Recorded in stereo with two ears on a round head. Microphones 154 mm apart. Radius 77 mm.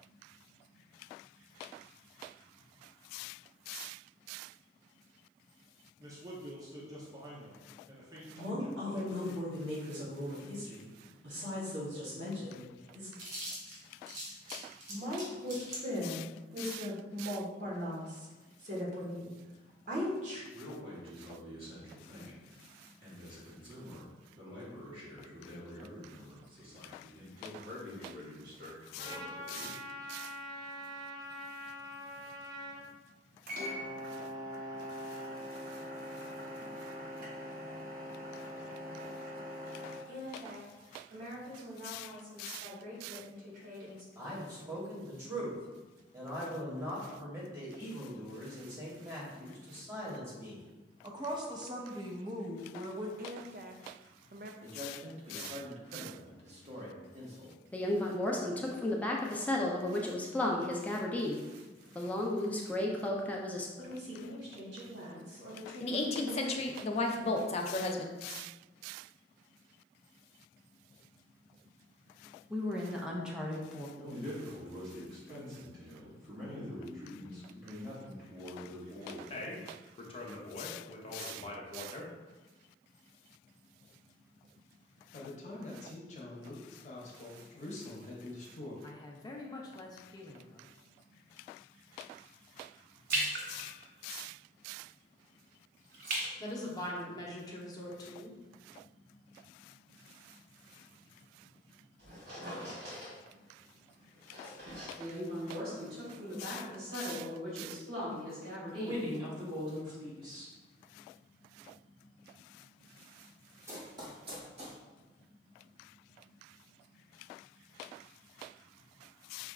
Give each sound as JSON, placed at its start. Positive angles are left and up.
{"t": 6.0, "sound": "a man speaking", "side_deg": -20, "distance_m": 0.7}
{"t": 8.3, "sound": "a woman speaking", "side_deg": -70, "distance_m": 1.5}
{"t": 13.2, "sound": "chewing", "side_deg": -55, "distance_m": 2.0}
{"t": 14.9, "sound": "a woman speaking", "side_deg": -45, "distance_m": 1.4}
{"t": 20.5, "sound": "a man speaking", "side_deg": -30, "distance_m": 2.0}
{"t": 27.4, "sound": "a man speaking", "side_deg": -55, "distance_m": 1.7}
{"t": 29.0, "sound": "a trumpet", "side_deg": -20, "distance_m": 0.6}
{"t": 33.5, "sound": "a microwave", "side_deg": -50, "distance_m": 0.9}
{"t": 40.1, "sound": "a woman speaking", "side_deg": -50, "distance_m": 2.0}
{"t": 44.1, "sound": "a man speaking", "side_deg": -15, "distance_m": 1.8}
{"t": 51.0, "sound": "a woman speaking", "side_deg": -25, "distance_m": 0.8}
{"t": 53.2, "sound": "a woman speaking", "side_deg": -55, "distance_m": 0.5}
{"t": 54.6, "sound": "a man speaking", "side_deg": -40, "distance_m": 1.4}
{"t": 57.7, "sound": "a woman speaking", "side_deg": 10, "distance_m": 0.5}
{"t": 63.8, "sound": "a woman speaking", "side_deg": -65, "distance_m": 1.7}
{"t": 65.8, "sound": "a woman speaking", "side_deg": 35, "distance_m": 0.5}
{"t": 72.5, "sound": "a woman speaking", "side_deg": -5, "distance_m": 0.6}
{"t": 74.0, "sound": "a man speaking", "side_deg": -25, "distance_m": 1.8}
{"t": 79.3, "sound": "a man speaking", "side_deg": 35, "distance_m": 0.9}
{"t": 85.1, "sound": "a man speaking", "side_deg": 40, "distance_m": 0.9}
{"t": 88.8, "sound": "a man speaking", "side_deg": 20, "distance_m": 0.6}
{"t": 93.1, "sound": "a splash", "side_deg": -60, "distance_m": 1.4}
{"t": 96.4, "sound": "a woman speaking", "side_deg": 20, "distance_m": 0.8}
{"t": 102.0, "sound": "a squeak", "side_deg": -65, "distance_m": 2.0}
{"t": 105.0, "sound": "a woman speaking", "side_deg": -60, "distance_m": 2.0}
{"t": 108.8, "sound": "a woman speaking", "side_deg": -25, "distance_m": 2.0}
{"t": 113.7, "sound": "running footsteps", "side_deg": -15, "distance_m": 1.8}